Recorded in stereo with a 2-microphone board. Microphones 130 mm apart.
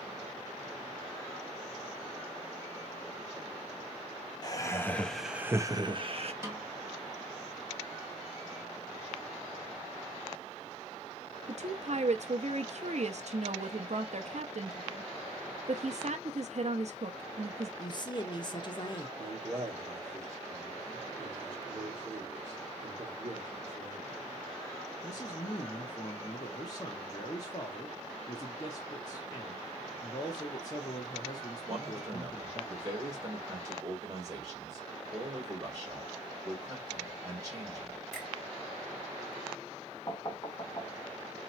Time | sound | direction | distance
4.4 | laughter | 30° left (ahead or behind) | 0.8 m
6.4 | a snare drum | 20° right (ahead or behind) | 2.5 m
11.5 | a woman speaking | 60° right (ahead or behind) | 0.6 m
17.8 | a woman speaking | 35° left (ahead or behind) | 0.7 m
19.2 | a man speaking | 30° right (ahead or behind) | 2 m
25.0 | a man speaking | 30° left (ahead or behind) | 0.9 m
31.6 | a man speaking | 30° right (ahead or behind) | 2.5 m
38.1 | a finger snap | centre (ahead or behind) | 3 m
40.1 | knocking | 40° left (ahead or behind) | 0.9 m